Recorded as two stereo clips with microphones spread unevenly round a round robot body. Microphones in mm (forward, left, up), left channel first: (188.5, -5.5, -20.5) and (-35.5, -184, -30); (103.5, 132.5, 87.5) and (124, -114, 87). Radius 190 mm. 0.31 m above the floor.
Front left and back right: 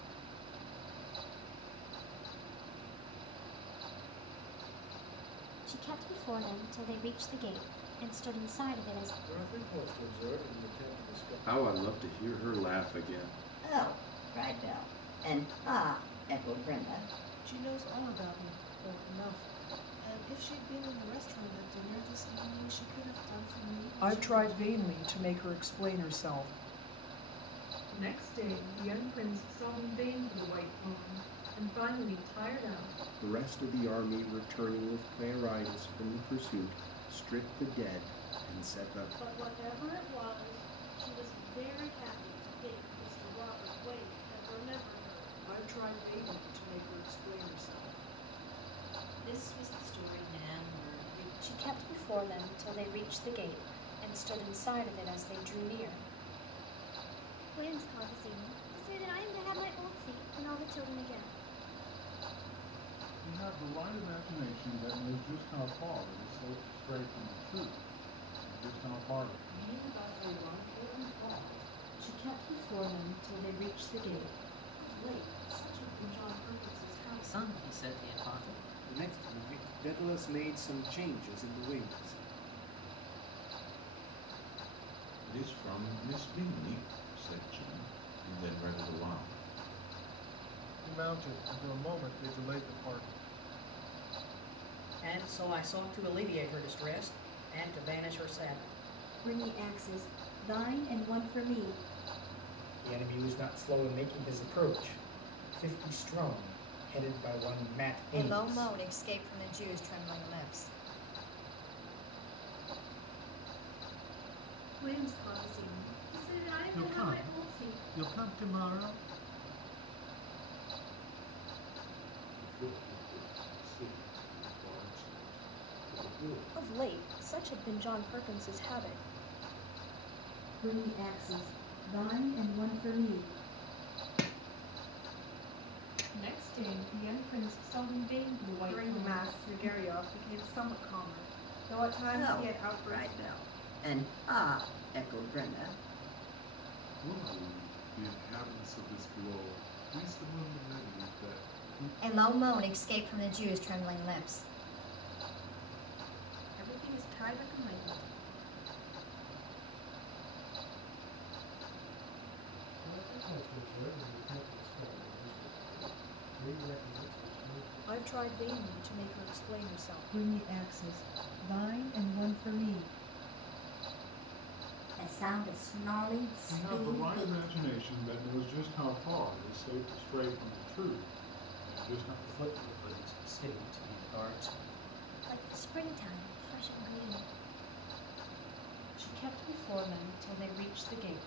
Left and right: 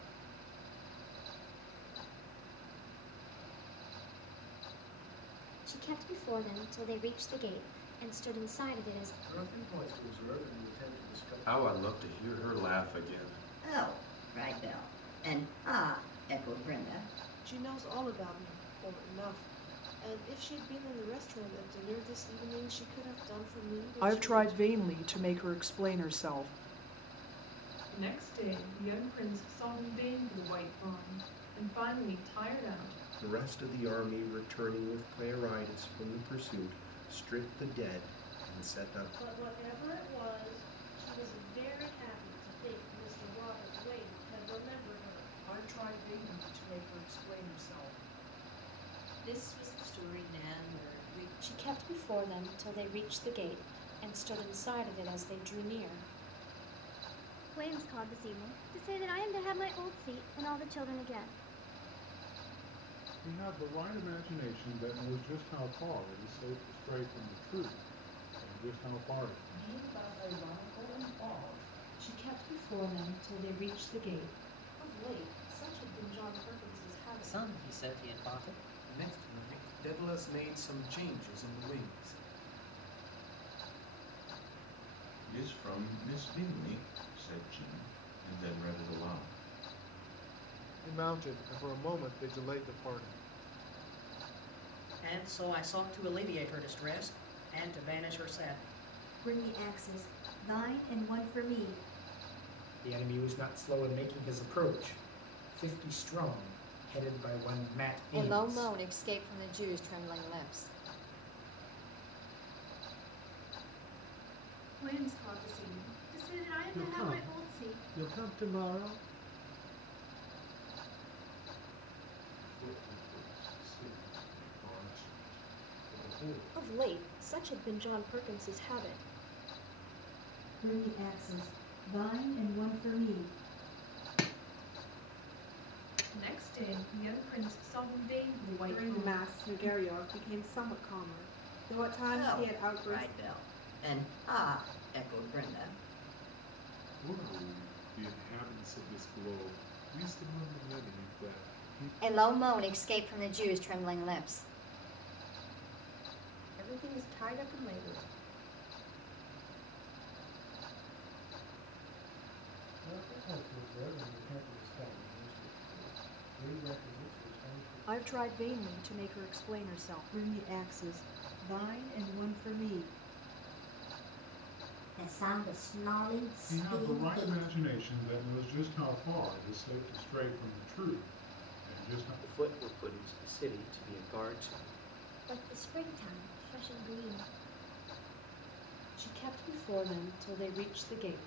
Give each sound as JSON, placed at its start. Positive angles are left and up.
{"t": 5.7, "sound": "a woman speaking", "azimuth_deg": 130, "distance_m": 1.3}
{"t": 9.3, "sound": "a man speaking", "azimuth_deg": 105, "distance_m": 4.0}
{"t": 11.5, "sound": "a man speaking", "azimuth_deg": 110, "distance_m": 2.5}
{"t": 13.6, "sound": "a woman speaking", "azimuth_deg": 130, "distance_m": 4.0}
{"t": 17.4, "sound": "a woman speaking", "azimuth_deg": -175, "distance_m": 1.3}
{"t": 24.0, "sound": "a woman speaking", "azimuth_deg": 0, "distance_m": 1.1}
{"t": 27.9, "sound": "a woman speaking", "azimuth_deg": 95, "distance_m": 3.5}
{"t": 33.2, "sound": "a man speaking", "azimuth_deg": 65, "distance_m": 2.5}
{"t": 39.2, "sound": "a woman speaking", "azimuth_deg": 125, "distance_m": 6.0}
{"t": 45.5, "sound": "a woman speaking", "azimuth_deg": 160, "distance_m": 3.0}
{"t": 49.2, "sound": "a woman speaking", "azimuth_deg": 155, "distance_m": 6.5}
{"t": 51.4, "sound": "a woman speaking", "azimuth_deg": -40, "distance_m": 1.3}
{"t": 57.6, "sound": "a woman speaking", "azimuth_deg": 15, "distance_m": 0.9}
{"t": 63.2, "sound": "a man speaking", "azimuth_deg": 100, "distance_m": 1.3}
{"t": 69.5, "sound": "a woman speaking", "azimuth_deg": 165, "distance_m": 3.0}
{"t": 72.0, "sound": "a woman speaking", "azimuth_deg": 135, "distance_m": 3.0}
{"t": 74.8, "sound": "a woman speaking", "azimuth_deg": 170, "distance_m": 3.0}
{"t": 77.2, "sound": "a man speaking", "azimuth_deg": 55, "distance_m": 1.9}
{"t": 78.9, "sound": "a man speaking", "azimuth_deg": 110, "distance_m": 3.0}
{"t": 85.3, "sound": "a man speaking", "azimuth_deg": 115, "distance_m": 5.5}
{"t": 90.8, "sound": "a man speaking", "azimuth_deg": 150, "distance_m": 0.9}
{"t": 95.0, "sound": "a man speaking", "azimuth_deg": 90, "distance_m": 2.5}
{"t": 99.2, "sound": "a woman speaking", "azimuth_deg": 115, "distance_m": 4.0}
{"t": 102.8, "sound": "a man speaking", "azimuth_deg": 95, "distance_m": 3.5}
{"t": 108.1, "sound": "a woman speaking", "azimuth_deg": -20, "distance_m": 1.2}
{"t": 114.8, "sound": "a woman speaking", "azimuth_deg": -170, "distance_m": 4.5}
{"t": 116.7, "sound": "a man speaking", "azimuth_deg": -155, "distance_m": 2.0}
{"t": 122.4, "sound": "a man speaking", "azimuth_deg": 150, "distance_m": 3.0}
{"t": 126.5, "sound": "a woman speaking", "azimuth_deg": -40, "distance_m": 1.1}
{"t": 130.6, "sound": "a woman speaking", "azimuth_deg": 135, "distance_m": 3.0}
{"t": 134.2, "sound": "chopping", "azimuth_deg": 115, "distance_m": 1.0}
{"t": 136.1, "sound": "a woman speaking", "azimuth_deg": 95, "distance_m": 6.5}
{"t": 138.7, "sound": "a woman speaking", "azimuth_deg": 100, "distance_m": 1.3}
{"t": 142.1, "sound": "a woman speaking", "azimuth_deg": 100, "distance_m": 2.0}
{"t": 147.0, "sound": "a man speaking", "azimuth_deg": 45, "distance_m": 1.8}
{"t": 152.0, "sound": "a woman speaking", "azimuth_deg": -160, "distance_m": 1.3}
{"t": 156.6, "sound": "a woman speaking", "azimuth_deg": -155, "distance_m": 2.0}
{"t": 162.8, "sound": "a man speaking", "azimuth_deg": 170, "distance_m": 4.5}
{"t": 167.9, "sound": "a woman speaking", "azimuth_deg": -5, "distance_m": 0.9}
{"t": 170.1, "sound": "a woman speaking", "azimuth_deg": -110, "distance_m": 1.4}
{"t": 175.0, "sound": "a woman speaking", "azimuth_deg": 125, "distance_m": 3.5}
{"t": 176.5, "sound": "a man speaking", "azimuth_deg": 90, "distance_m": 6.0}
{"t": 182.2, "sound": "a man speaking", "azimuth_deg": 15, "distance_m": 1.5}
{"t": 185.3, "sound": "a woman speaking", "azimuth_deg": -150, "distance_m": 1.5}
{"t": 189.0, "sound": "a woman speaking", "azimuth_deg": 135, "distance_m": 1.5}